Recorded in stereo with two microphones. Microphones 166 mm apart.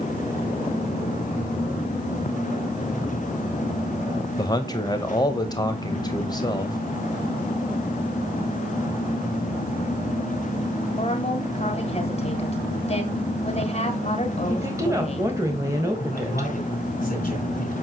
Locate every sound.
4.4 s a man speaking: 25° left (ahead or behind), 1.0 m
11.0 s a woman speaking: 40° left (ahead or behind), 1.6 m
14.5 s a woman speaking: 20° right (ahead or behind), 1.5 m
16.0 s a man speaking: 55° left (ahead or behind), 2.5 m